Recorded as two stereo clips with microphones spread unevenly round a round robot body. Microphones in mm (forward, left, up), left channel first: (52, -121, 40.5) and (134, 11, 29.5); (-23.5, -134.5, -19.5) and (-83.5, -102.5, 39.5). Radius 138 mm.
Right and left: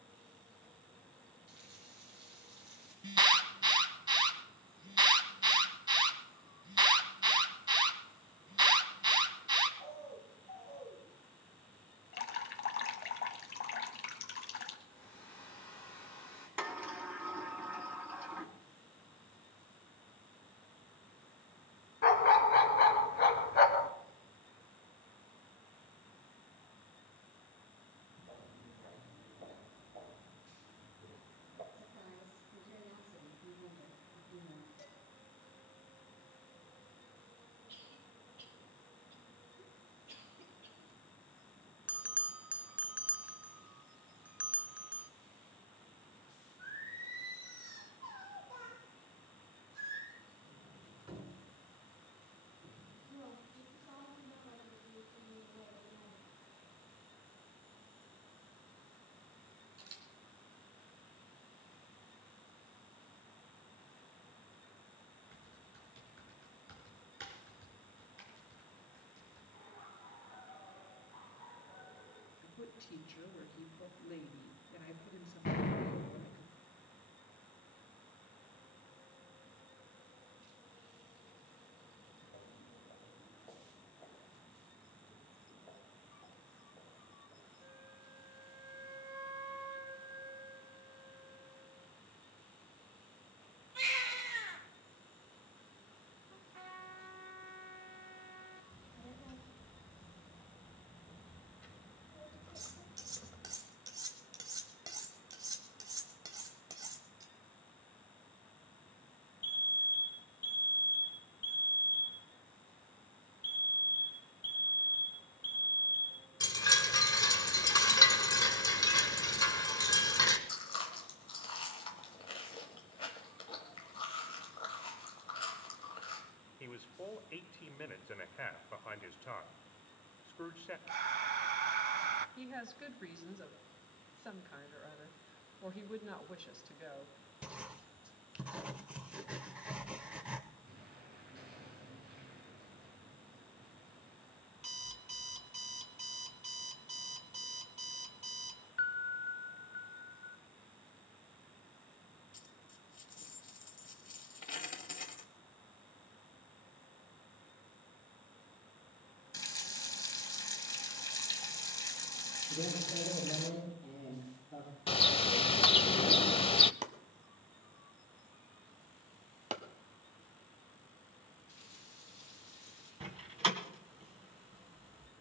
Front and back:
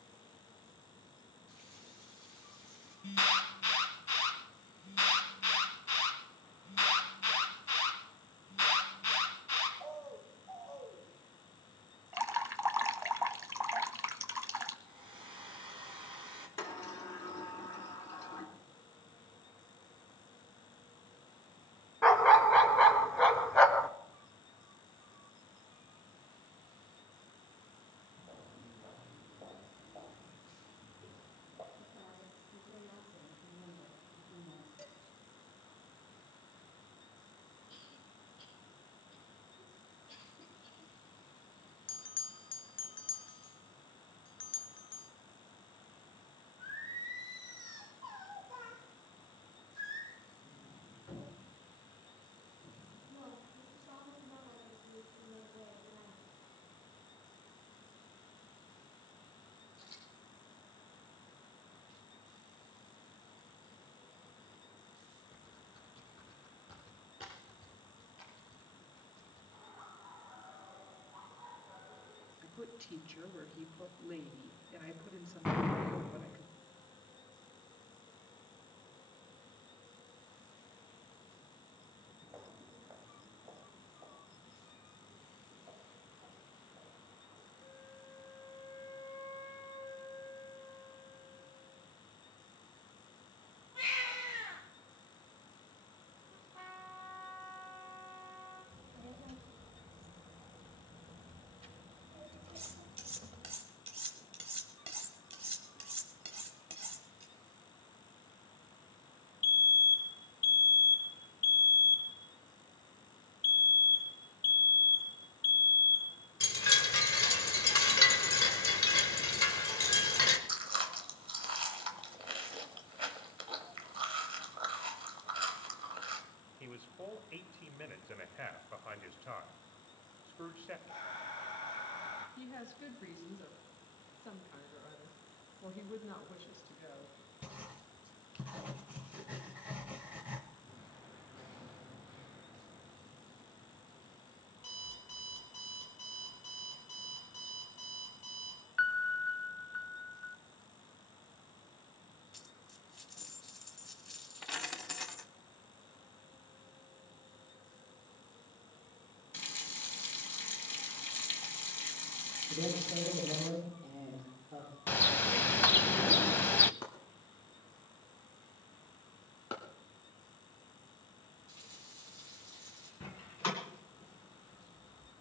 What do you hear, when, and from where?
1.5 s a running tap: 70° left, 7.5 m
3.0 s an alarm: straight ahead, 1.5 m
9.8 s a bird: 155° left, 6.5 m
12.1 s dripping: 140° right, 1.2 m
14.8 s a hair dryer: 155° left, 1.2 m
16.6 s a sliding door: 20° right, 2 m
22.0 s a dog barking: 105° right, 1.2 m
28.2 s footsteps: 95° left, 7.5 m; by 31.6 s 90° left, 5 m
31.7 s a woman speaking: 45° left, 3.5 m
34.8 s dishes clattering: 145° right, 4 m
37.7 s a cough: 60° left, 7.5 m
41.9 s a bell: 25° right, 0.5 m
46.6 s singing: 110° left, 4 m
50.4 s a sliding door: 5° left, 3.5 m
53.1 s a woman speaking: 140° left, 3.5 m
59.8 s a camera shutter: 80° left, 2.5 m
65.3 s typing on a keyboard: 85° left, 4 m
69.5 s laughter: 110° left, 7.5 m
72.4 s a woman speaking: 135° right, 4 m
75.5 s an explosion: 115° right, 1.7 m
82.2 s footsteps: 155° right, 1.3 m; by 87.5 s 140° left, 7.5 m
87.6 s a flute: straight ahead, 3 m
93.8 s a baby crying: 65° left, 4 m
96.3 s a trumpet: 85° left, 6 m
98.7 s a child speaking: 155° left, 0.9 m
102.5 s cutlery clinking: 120° left, 0.9 m
109.4 s a fire alarm: 140° right, 4.5 m
116.4 s a chime: 55° right, 1.9 m
120.5 s chewing: straight behind, 1.2 m
126.6 s a man speaking: 50° right, 1.2 m
130.9 s breathing: 35° left, 0.5 m
132.4 s a woman speaking: 25° right, 1.7 m
137.4 s writing: 10° right, 1.0 m
140.7 s an explosion: 60° left, 4.5 m
144.6 s an alarm clock: 15° left, 2 m
148.8 s a piano: 115° right, 0.6 m
152.3 s a dropped coin: 90° right, 1.0 m
159.3 s a running tap: 55° right, 1.5 m
162.5 s a man speaking: 155° left, 8 m
164.9 s a bird: 65° right, 0.5 m
166.8 s chopping: 20° left, 1.2 m
171.5 s a running tap: 160° left, 5.5 m
173.0 s a door slam: 10° left, 2.5 m